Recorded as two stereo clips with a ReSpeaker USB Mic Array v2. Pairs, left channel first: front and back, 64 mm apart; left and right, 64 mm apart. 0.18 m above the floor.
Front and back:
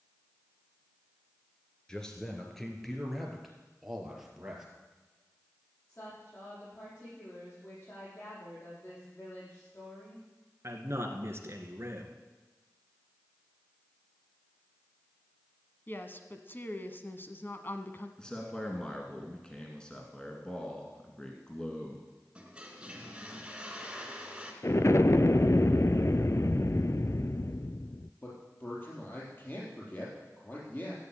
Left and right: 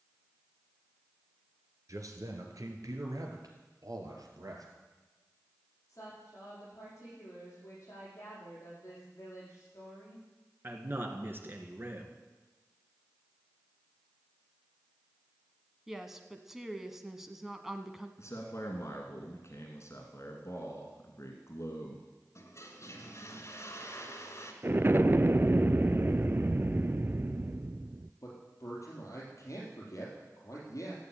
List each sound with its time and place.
1.9 s a man speaking: 80° right, 2.5 m; by 4.7 s 100° right, 3.5 m
5.9 s a woman speaking: 45° left, 8.5 m
10.6 s a man speaking: 140° right, 2 m
15.9 s a woman speaking: 10° right, 1.2 m
18.2 s a man speaking: 75° left, 2 m
22.4 s a toilet flushing: 110° left, 2 m
24.6 s an explosion: 40° right, 0.5 m
28.2 s a man speaking: 55° left, 4.5 m